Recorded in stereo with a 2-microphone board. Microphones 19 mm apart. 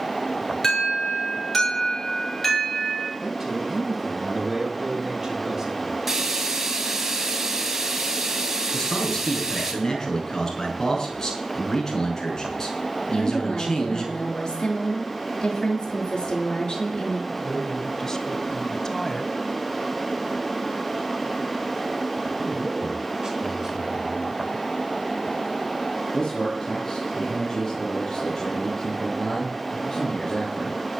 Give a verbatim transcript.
This speed effects are naturally caused by pulses and regional intrusions, and is able to change. More similar, difference consisting largely in just the tire. This work tax the energies of the legislature in eighteen forty-nine, some years after.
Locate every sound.
0.6 s an alarm: 15° left (ahead or behind), 9 m
3.2 s a man speaking: 35° right (ahead or behind), 6.5 m
6.1 s frying: 20° right (ahead or behind), 6.5 m
8.7 s a man speaking: 25° left (ahead or behind), 5.5 m
13.1 s a woman speaking: 45° left (ahead or behind), 6.5 m
17.3 s a woman speaking: 25° left (ahead or behind), 2.5 m
22.4 s a man speaking: 40° right (ahead or behind), 7 m
26.1 s a man speaking: 25° left (ahead or behind), 6 m